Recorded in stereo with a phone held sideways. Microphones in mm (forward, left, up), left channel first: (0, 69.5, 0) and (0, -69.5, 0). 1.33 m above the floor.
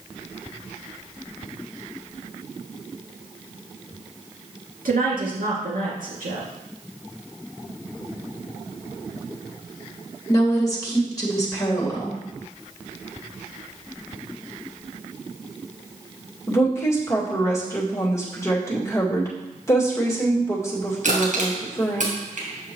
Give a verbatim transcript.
Tonight is not the night, Suja. Now let us keep to this parallel. The bookcase proper rested upon this projecting cupboard, thus raising the books above the level of the furring.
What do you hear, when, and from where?
4.8 s a woman speaking: 90° right, 2.5 m
10.3 s a woman speaking: 30° left (ahead or behind), 2 m
16.5 s a woman speaking: 20° left (ahead or behind), 2 m
21.0 s crushing: 65° right (ahead or behind), 3 m